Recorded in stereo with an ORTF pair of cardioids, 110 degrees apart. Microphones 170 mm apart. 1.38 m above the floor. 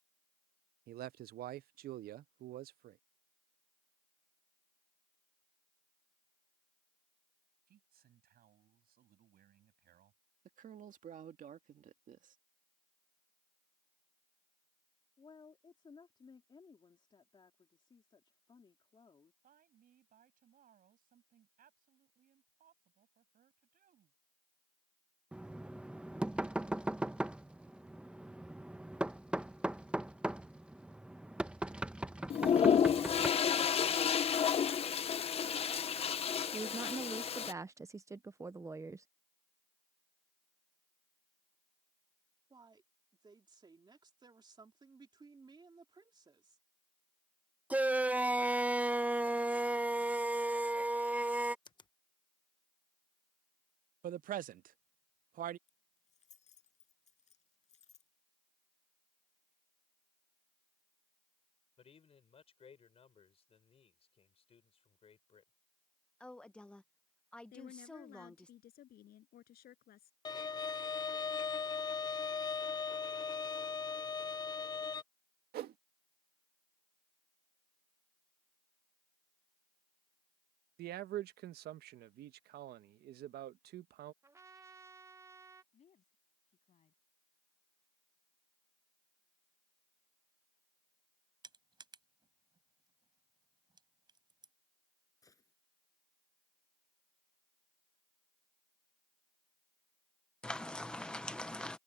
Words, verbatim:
He left his wife, Julia, who was free. Sheets and towels, a little wearing apparel. The colonel's brow darkened at this. Well, it's enough to make anyone step backward to see such funny clothes. Find me by tomorrow something absolutely impossible for her to do. He was not in the least abashed as he stood before the lawyers. Why, they'd say next there was something between me and the princess. For the present, party... But even in much greater numbers than these came students from Great Britain. Oh, Adela, I they do were never so allowed long to be disobedient or to shirk less. The average consumption of each colony is about two pounds. Viv, she cried.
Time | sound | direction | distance
0.9 | a man speaking | 65° right | ?
7.7 | a man speaking | 65° right | ?
10.4 | a woman speaking | 50° right | ?
15.2 | a woman speaking | 25° left | ?
19.4 | a woman speaking | 55° right | ?
25.3 | knocking | 5° right | ?
32.3 | a toilet flushing | 35° left | ?
36.5 | a woman speaking | 20° right | ?
42.5 | a woman speaking | 25° right | ?
47.7 | a shout | 10° right | ?
51.6 | a finger snap | 25° left | ?
54.0 | a man speaking | 55° right | ?
55.7 | keys jangling | 40° left | ?
61.8 | a man speaking | 35° left | ?
66.2 | a woman speaking | 5° left | ?
67.5 | a woman speaking | 60° left | ?
70.2 | a violin | 25° left | ?
75.5 | a whoosh | 70° right | ?
80.8 | a man speaking | 70° right | ?
84.2 | a trumpet | 15° right | ?
85.7 | a woman speaking | 45° left | ?
91.4 | crushing | 25° right | ?
95.2 | a gunshot | 20° left | ?
100.4 | frying | 5° left | ?